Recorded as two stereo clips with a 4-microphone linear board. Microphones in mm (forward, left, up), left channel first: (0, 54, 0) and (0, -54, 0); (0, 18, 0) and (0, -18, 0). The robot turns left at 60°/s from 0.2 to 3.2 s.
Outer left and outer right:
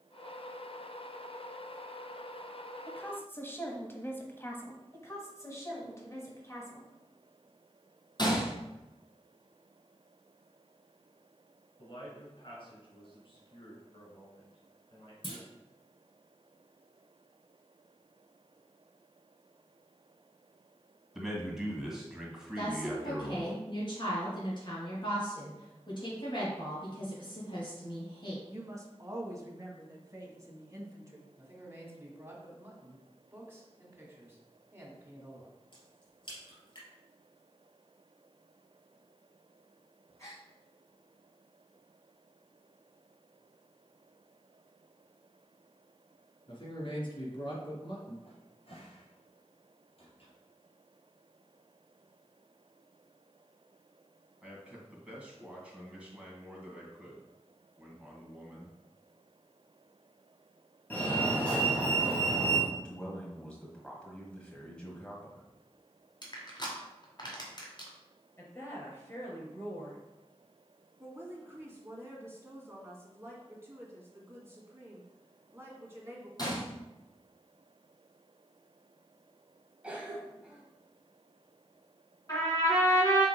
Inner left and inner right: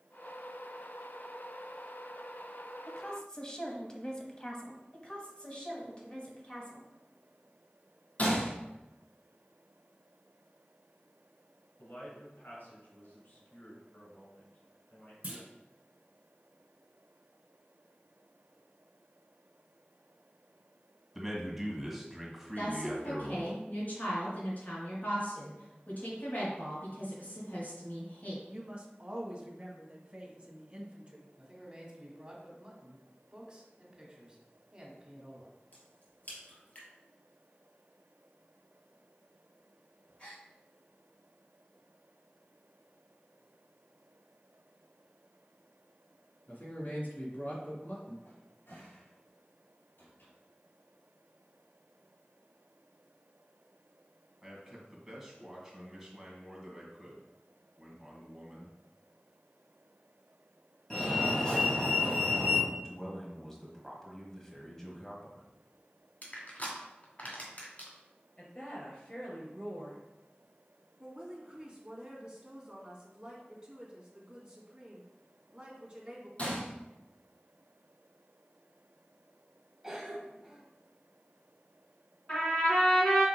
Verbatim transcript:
It costs a shilling to visit the castle. It costs a shilling to visit the castle. The light of the passage was obscured for a moment, and my ear. The men who do this drink freely at their home. That's okay, your child in a town near Boston would take the red ball because it was supposed to mean hate. You must always remember that Faye is in the infantry. Nothing remains to be brought but mutton, books, and pictures, and the pianola. Nothing remains to be brought but mutton. I have kept the best watch on Miss Langmore that I could, went on the woman. The dwelling was the property of the fairy Jocapa. At that, I fairly roared. For will increase whate'er bestows on us of light gratuitous, the good supreme, light which enables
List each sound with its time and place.
2.9 s a woman speaking: 15° left (ahead or behind), 1.0 m; by 4.8 s 20° left (ahead or behind), 1.0 m
4.9 s a woman speaking: 25° left (ahead or behind), 1.8 m
8.2 s a gunshot: 40° left (ahead or behind), 1.4 m
11.8 s a man speaking: 55° left (ahead or behind), 2.5 m
15.2 s a clunk: 45° right (ahead or behind), 2 m
21.1 s a man speaking: 5° right (ahead or behind), 1.7 m
22.6 s a woman speaking: 45° left (ahead or behind), 3.5 m
28.5 s a woman speaking: 30° right (ahead or behind), 1.4 m
31.4 s a man speaking: 20° right (ahead or behind), 1.8 m
35.7 s a crack: 45° left (ahead or behind), 2.5 m
40.2 s a gasp: 25° left (ahead or behind), 2 m
46.5 s a man speaking: 50° left (ahead or behind), 2.5 m
48.2 s a cupboard door: 65° left (ahead or behind), 2.5 m
54.4 s a man speaking: 10° right (ahead or behind), 2 m
60.9 s a fire alarm: 15° left (ahead or behind), 2 m
62.7 s a man speaking: 10° left (ahead or behind), 1.4 m
66.2 s crushing: 45° left (ahead or behind), 2 m
68.4 s a woman speaking: 25° left (ahead or behind), 3 m
71.0 s a woman speaking: 25° right (ahead or behind), 2.5 m
76.4 s a gunshot: 35° left (ahead or behind), 1.9 m
79.8 s a cough: 10° right (ahead or behind), 1.1 m
82.3 s a trumpet: 30° left (ahead or behind), 3 m